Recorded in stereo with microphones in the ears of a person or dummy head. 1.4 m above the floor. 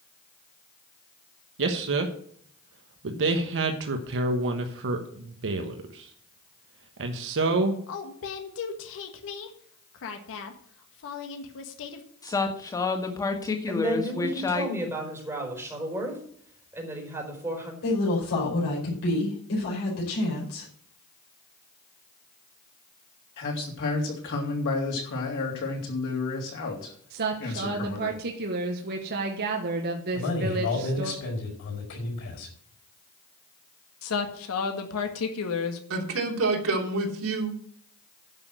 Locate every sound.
1.6 s a man speaking: 65° right (ahead or behind), 1.2 m
7.9 s a woman speaking: 70° left (ahead or behind), 1.6 m
12.2 s a woman speaking: 15° left (ahead or behind), 1.6 m
13.7 s a woman speaking: 15° right (ahead or behind), 4.5 m
17.8 s a woman speaking: 85° left, 5 m
23.4 s a man speaking: 60° left (ahead or behind), 3 m
27.1 s a woman speaking: 55° right (ahead or behind), 1.4 m
30.1 s a man speaking: 65° left (ahead or behind), 5.5 m
34.0 s a woman speaking: 85° left, 1.8 m
35.9 s a man speaking: 80° right, 3 m